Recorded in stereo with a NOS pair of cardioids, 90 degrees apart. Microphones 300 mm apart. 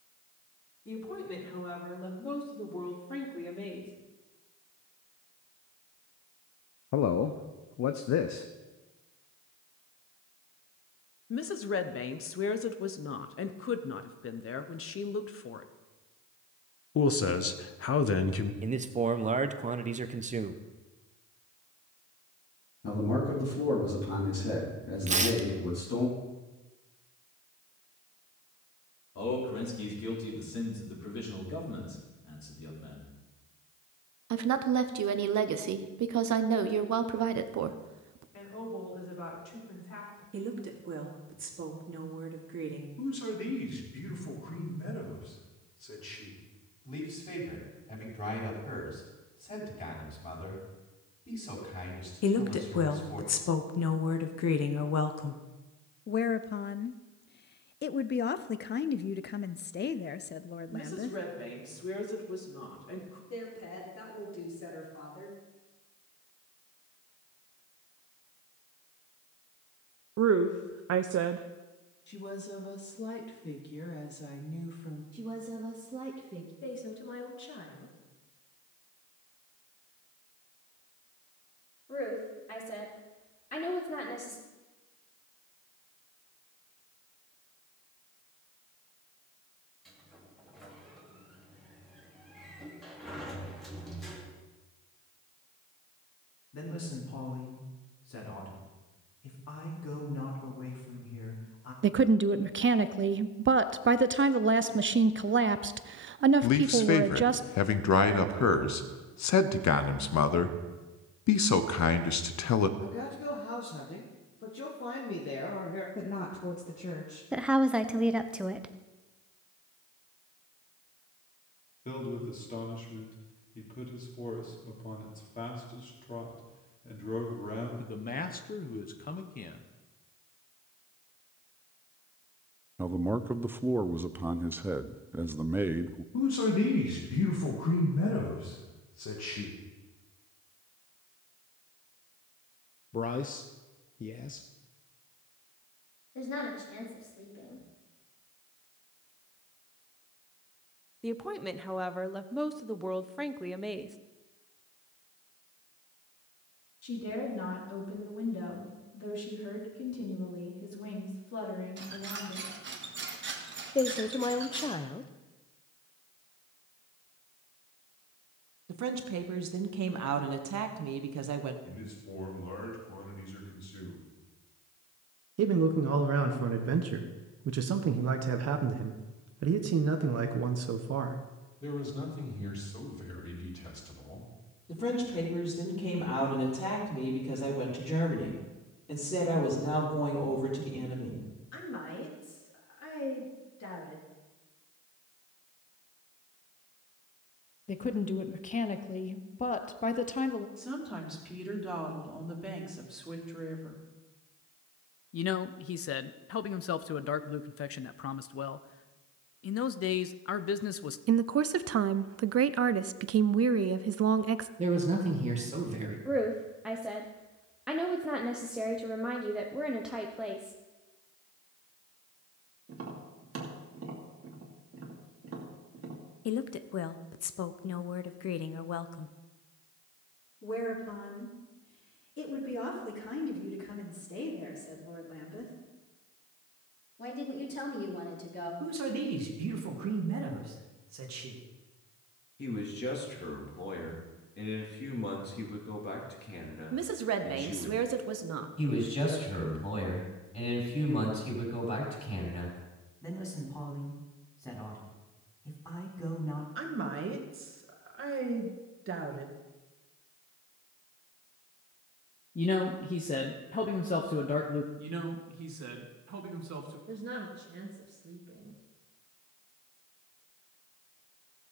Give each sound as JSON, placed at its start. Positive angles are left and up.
{"t": 0.8, "sound": "a woman speaking", "azimuth_deg": 40, "distance_m": 5.0}
{"t": 6.9, "sound": "a man speaking", "azimuth_deg": 65, "distance_m": 0.6}
{"t": 11.3, "sound": "a woman speaking", "azimuth_deg": 45, "distance_m": 1.0}
{"t": 16.9, "sound": "a man speaking", "azimuth_deg": 50, "distance_m": 0.9}
{"t": 18.6, "sound": "a man speaking", "azimuth_deg": -25, "distance_m": 0.8}
{"t": 22.8, "sound": "a man speaking", "azimuth_deg": 55, "distance_m": 3.0}
{"t": 25.1, "sound": "tearing paper", "azimuth_deg": -25, "distance_m": 0.7}
{"t": 29.1, "sound": "a man speaking", "azimuth_deg": 65, "distance_m": 4.0}
{"t": 34.3, "sound": "a woman speaking", "azimuth_deg": -65, "distance_m": 1.0}
{"t": 38.3, "sound": "a woman speaking", "azimuth_deg": 60, "distance_m": 5.0}
{"t": 40.3, "sound": "a woman speaking", "azimuth_deg": -40, "distance_m": 2.5}
{"t": 43.0, "sound": "a man speaking", "azimuth_deg": 45, "distance_m": 4.5}
{"t": 46.8, "sound": "a man speaking", "azimuth_deg": 25, "distance_m": 5.5}
{"t": 52.2, "sound": "a woman speaking", "azimuth_deg": 55, "distance_m": 1.2}
{"t": 56.1, "sound": "a woman speaking", "azimuth_deg": 35, "distance_m": 0.6}
{"t": 60.7, "sound": "a woman speaking", "azimuth_deg": 50, "distance_m": 4.5}
{"t": 63.3, "sound": "a woman speaking", "azimuth_deg": 60, "distance_m": 4.5}
{"t": 70.2, "sound": "a woman speaking", "azimuth_deg": -55, "distance_m": 0.6}
{"t": 72.1, "sound": "a woman speaking", "azimuth_deg": 35, "distance_m": 2.5}
{"t": 75.1, "sound": "a woman speaking", "azimuth_deg": -15, "distance_m": 2.5}
{"t": 76.6, "sound": "a woman speaking", "azimuth_deg": 40, "distance_m": 2.5}
{"t": 81.9, "sound": "a woman speaking", "azimuth_deg": 25, "distance_m": 4.5}
{"t": 89.8, "sound": "a sliding door", "azimuth_deg": 0, "distance_m": 2.5}
{"t": 96.5, "sound": "a man speaking", "azimuth_deg": 55, "distance_m": 4.0}
{"t": 101.8, "sound": "a woman speaking", "azimuth_deg": -40, "distance_m": 0.5}
{"t": 106.4, "sound": "a man speaking", "azimuth_deg": 65, "distance_m": 0.7}
{"t": 112.8, "sound": "a man speaking", "azimuth_deg": 40, "distance_m": 1.6}
{"t": 116.0, "sound": "a woman speaking", "azimuth_deg": 25, "distance_m": 1.8}
{"t": 117.3, "sound": "a woman speaking", "azimuth_deg": -5, "distance_m": 0.8}
{"t": 121.8, "sound": "a man speaking", "azimuth_deg": 25, "distance_m": 3.5}
{"t": 127.8, "sound": "a man speaking", "azimuth_deg": 30, "distance_m": 1.1}
{"t": 132.8, "sound": "a man speaking", "azimuth_deg": -5, "distance_m": 0.6}
{"t": 136.1, "sound": "a man speaking", "azimuth_deg": 60, "distance_m": 2.0}
{"t": 142.9, "sound": "a man speaking", "azimuth_deg": 30, "distance_m": 0.6}
{"t": 146.2, "sound": "a woman speaking", "azimuth_deg": 65, "distance_m": 4.0}
{"t": 151.0, "sound": "a woman speaking", "azimuth_deg": 0, "distance_m": 0.7}
{"t": 156.8, "sound": "a woman speaking", "azimuth_deg": 55, "distance_m": 3.5}
{"t": 161.8, "sound": "a squeak", "azimuth_deg": -40, "distance_m": 1.6}
{"t": 163.8, "sound": "a woman speaking", "azimuth_deg": 15, "distance_m": 0.7}
{"t": 168.7, "sound": "a woman speaking", "azimuth_deg": -70, "distance_m": 1.4}
{"t": 171.6, "sound": "a man speaking", "azimuth_deg": 60, "distance_m": 3.5}
{"t": 175.4, "sound": "a man speaking", "azimuth_deg": -55, "distance_m": 1.0}
{"t": 181.6, "sound": "a man speaking", "azimuth_deg": 25, "distance_m": 5.0}
{"t": 184.7, "sound": "a woman speaking", "azimuth_deg": 20, "distance_m": 4.0}
{"t": 191.5, "sound": "a woman speaking", "azimuth_deg": 55, "distance_m": 3.5}
{"t": 197.7, "sound": "a woman speaking", "azimuth_deg": 25, "distance_m": 0.9}
{"t": 200.6, "sound": "a woman speaking", "azimuth_deg": 0, "distance_m": 3.0}
{"t": 205.1, "sound": "a man speaking", "azimuth_deg": 50, "distance_m": 0.6}
{"t": 211.1, "sound": "a woman speaking", "azimuth_deg": -50, "distance_m": 0.5}
{"t": 214.6, "sound": "a man speaking", "azimuth_deg": -20, "distance_m": 2.0}
{"t": 216.1, "sound": "a woman speaking", "azimuth_deg": -5, "distance_m": 1.0}
{"t": 222.7, "sound": "tapping", "azimuth_deg": -50, "distance_m": 2.5}
{"t": 226.2, "sound": "a woman speaking", "azimuth_deg": 55, "distance_m": 0.8}
{"t": 230.4, "sound": "a woman speaking", "azimuth_deg": 45, "distance_m": 4.5}
{"t": 237.0, "sound": "a woman speaking", "azimuth_deg": 35, "distance_m": 4.5}
{"t": 238.6, "sound": "a man speaking", "azimuth_deg": -65, "distance_m": 2.0}
{"t": 242.4, "sound": "a man speaking", "azimuth_deg": 35, "distance_m": 3.0}
{"t": 246.7, "sound": "a woman speaking", "azimuth_deg": -60, "distance_m": 1.2}
{"t": 248.6, "sound": "a man speaking", "azimuth_deg": 25, "distance_m": 5.5}
{"t": 253.0, "sound": "a man speaking", "azimuth_deg": 10, "distance_m": 4.0}
{"t": 256.6, "sound": "a woman speaking", "azimuth_deg": -45, "distance_m": 2.0}
{"t": 262.4, "sound": "a man speaking", "azimuth_deg": 25, "distance_m": 1.0}
{"t": 264.8, "sound": "a man speaking", "azimuth_deg": -65, "distance_m": 2.5}
{"t": 266.9, "sound": "a woman speaking", "azimuth_deg": -35, "distance_m": 2.0}